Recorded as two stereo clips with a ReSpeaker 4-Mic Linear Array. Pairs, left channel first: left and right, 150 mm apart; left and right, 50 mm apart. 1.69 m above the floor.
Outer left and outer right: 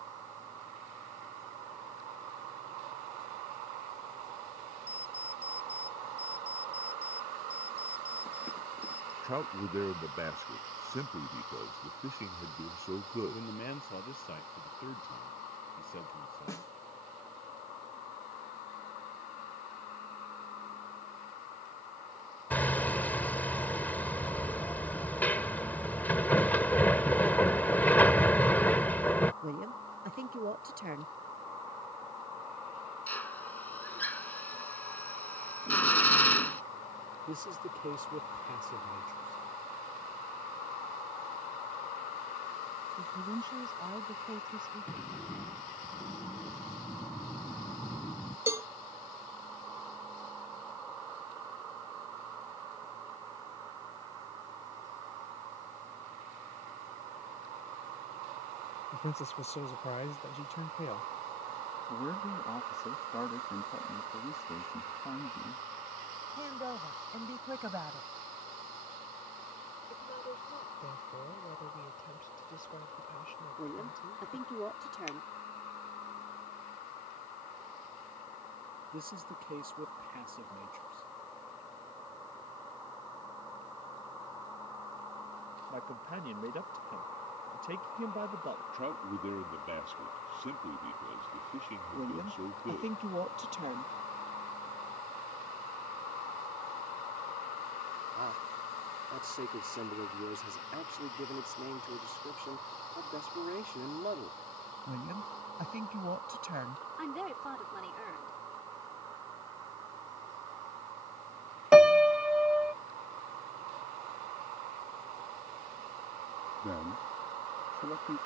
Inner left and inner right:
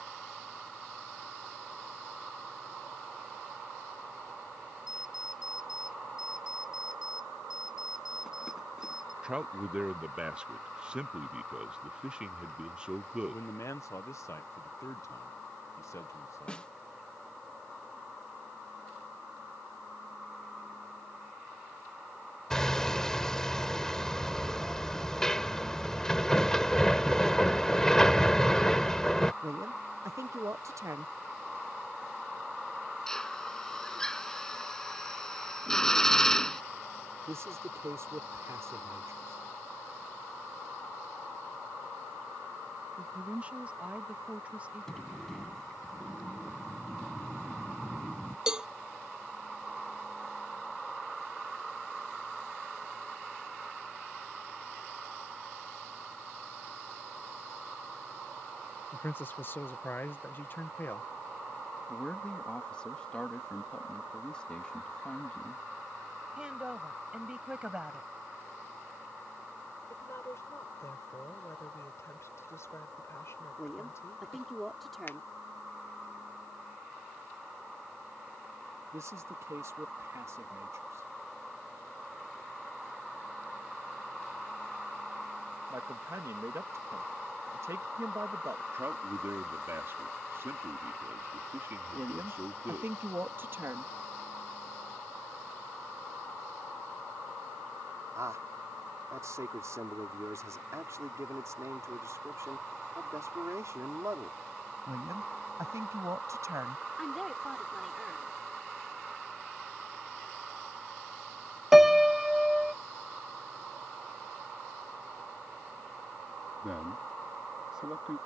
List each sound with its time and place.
4.9 s an alarm clock: 10° right (ahead or behind)
9.2 s a man speaking: 20° right (ahead or behind)
13.2 s a man speaking: 70° left (ahead or behind)
16.5 s a snare drum: 20° left (ahead or behind)
22.5 s hammering: 10° left (ahead or behind)
29.4 s a woman speaking: 70° right (ahead or behind)
33.1 s a drill: 10° left (ahead or behind)
37.3 s a man speaking: 65° right (ahead or behind)
43.0 s a woman speaking: 25° right (ahead or behind)
44.9 s a sliding door: 10° left (ahead or behind)
48.5 s a cowbell: 15° right (ahead or behind)
58.9 s a man speaking: 45° left (ahead or behind)
61.9 s a man speaking: 20° left (ahead or behind)
66.4 s a woman speaking: 20° right (ahead or behind)
69.9 s a woman speaking: 65° left (ahead or behind)
73.6 s a woman speaking: centre (ahead or behind)
75.1 s a finger snap: 45° left (ahead or behind)
78.9 s a man speaking: 70° right (ahead or behind)
85.7 s a man speaking: 65° right (ahead or behind)
88.7 s a man speaking: 55° right (ahead or behind)
92.0 s a woman speaking: 50° right (ahead or behind)
98.2 s a man speaking: 70° right (ahead or behind)
104.9 s a woman speaking: 75° right (ahead or behind)
107.0 s a woman speaking: 5° right (ahead or behind)
111.7 s a piano: 5° right (ahead or behind)
116.6 s a man speaking: 15° right (ahead or behind)